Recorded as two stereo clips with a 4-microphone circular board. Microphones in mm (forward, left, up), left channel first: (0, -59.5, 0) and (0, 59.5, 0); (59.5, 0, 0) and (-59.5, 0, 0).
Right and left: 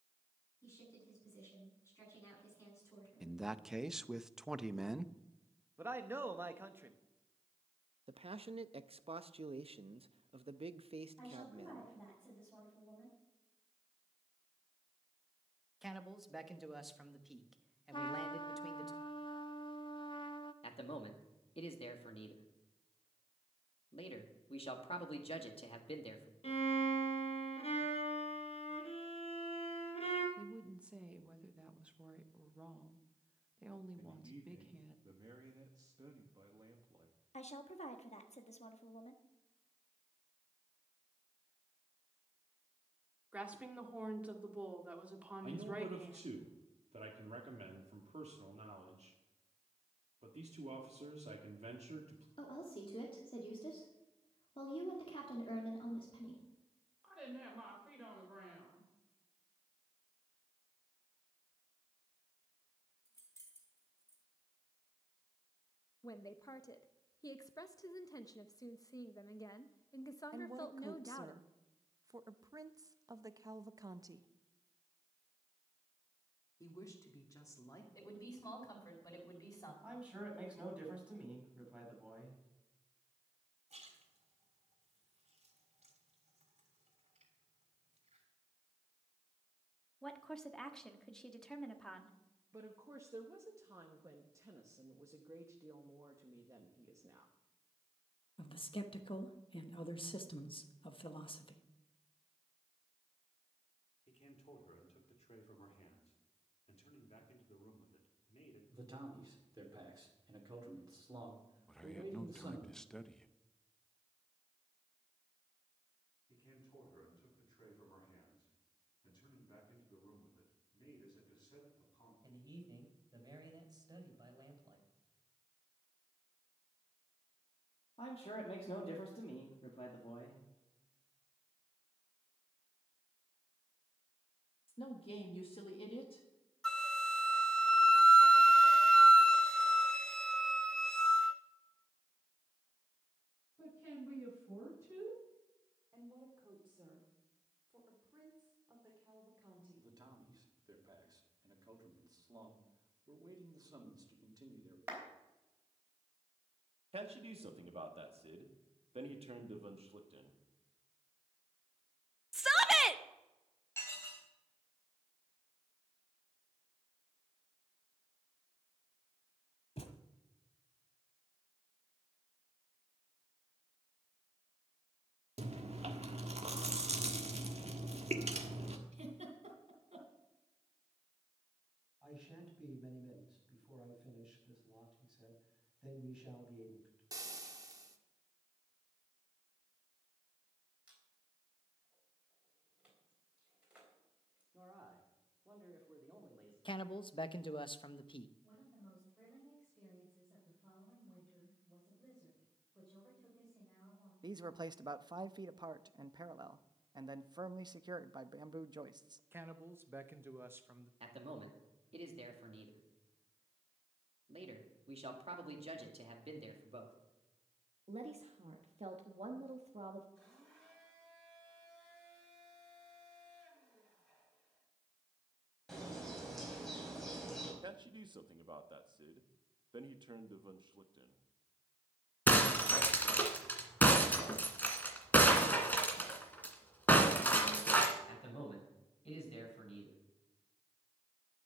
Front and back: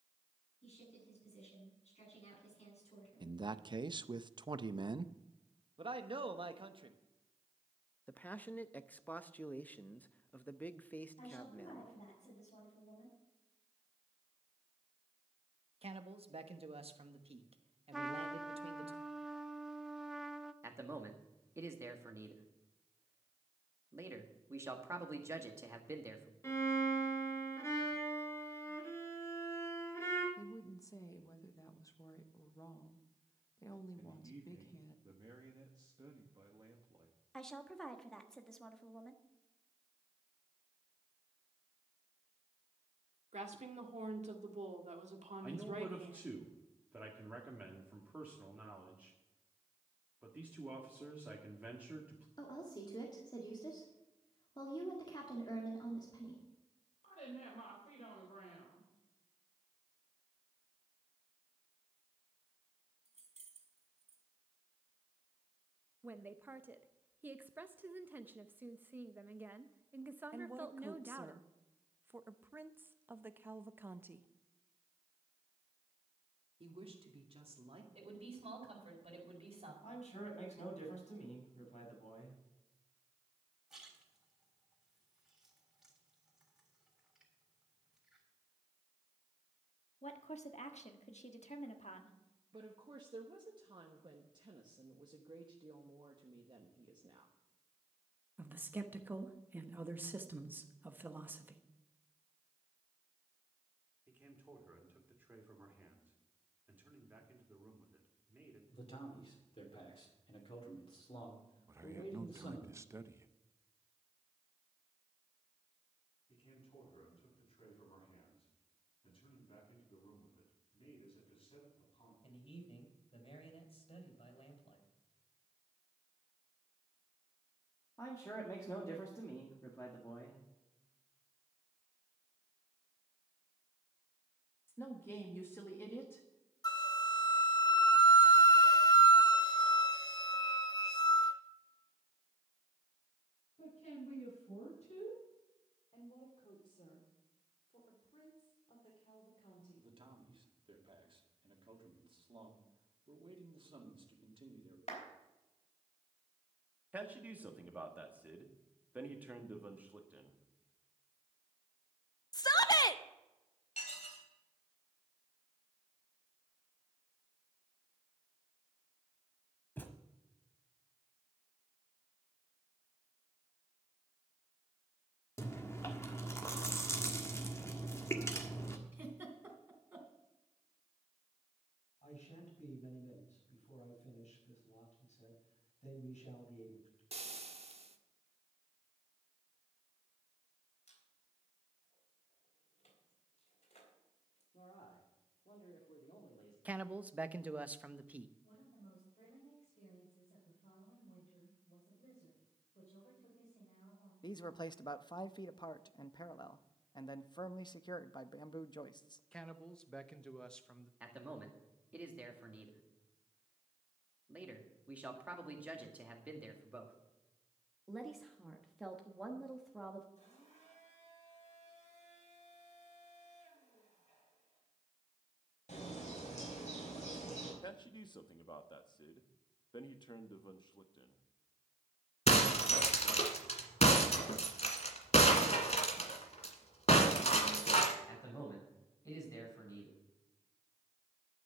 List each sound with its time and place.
0.6 s a woman speaking: 25° right, 7 m
3.2 s a man speaking: 175° left, 0.5 m
5.8 s a man speaking: 155° left, 0.9 m
8.1 s a man speaking: 75° left, 0.6 m
11.2 s a woman speaking: 10° right, 5.5 m
15.8 s a man speaking: 175° left, 1.1 m
17.9 s a trumpet: 95° right, 0.5 m
20.6 s a man speaking: 115° right, 1.5 m
26.4 s a violin: 65° right, 2 m
30.4 s a woman speaking: 20° left, 1.0 m
34.0 s a man speaking: 135° left, 1.3 m
37.3 s a woman speaking: 85° right, 1.2 m
43.3 s a woman speaking: 170° left, 1.6 m
45.4 s a man speaking: 105° left, 1.5 m
52.4 s a woman speaking: 50° right, 1.9 m
57.0 s a woman speaking: 5° left, 2.5 m
63.0 s keys jangling: 150° right, 3 m
66.0 s a woman speaking: 120° right, 0.6 m
70.3 s a woman speaking: 120° left, 0.7 m
76.6 s a woman speaking: 150° right, 2.5 m
78.0 s a woman speaking: 145° right, 4 m
79.8 s a man speaking: 10° left, 5.5 m
83.7 s a splash: 95° left, 3 m
90.0 s a woman speaking: 5° right, 1.4 m
92.5 s a woman speaking: 145° left, 1.1 m
98.4 s a man speaking: 110° right, 1.2 m
104.1 s a man speaking: 105° right, 3 m
108.7 s a man speaking: 35° left, 2.5 m
111.7 s a man speaking: 170° right, 0.7 m
116.3 s a man speaking: 40° right, 6.5 m
122.2 s a man speaking: 35° left, 3.5 m
128.0 s a man speaking: 60° right, 1.8 m
134.7 s a woman speaking: 70° right, 1.6 m
136.6 s a flute: 10° right, 0.7 m
143.6 s a woman speaking: 25° right, 7 m
145.9 s a woman speaking: 20° left, 3 m
149.8 s a man speaking: 140° left, 2.5 m
154.9 s a clap: 15° left, 4 m
156.9 s a man speaking: 105° left, 1.7 m
162.3 s a shout: 10° left, 0.6 m
163.8 s dishes clattering: 20° right, 3 m
169.8 s a thud: 70° right, 1.2 m
175.4 s chewing: 65° left, 1.4 m
178.9 s a giggle: 110° left, 2.5 m
182.0 s a man speaking: 5° left, 6.5 m
187.1 s frying: 150° left, 1.1 m
190.9 s a squeak: 10° left, 3.5 m
194.5 s a man speaking: 15° left, 2 m
196.7 s a man speaking: 105° right, 0.6 m
198.4 s a woman speaking: 5° right, 4.5 m
204.2 s a man speaking: 45° left, 0.6 m
209.3 s a man speaking: 70° left, 0.8 m
211.0 s a man speaking: 105° left, 2 m
217.9 s a woman speaking: 90° left, 1.0 m
220.2 s a blender: 5° right, 8 m
225.7 s a bird: 5° right, 4 m
227.6 s a man speaking: 45° left, 1.0 m
232.3 s breaking glass: 15° right, 1.8 m
238.1 s a man speaking: 65° right, 4.5 m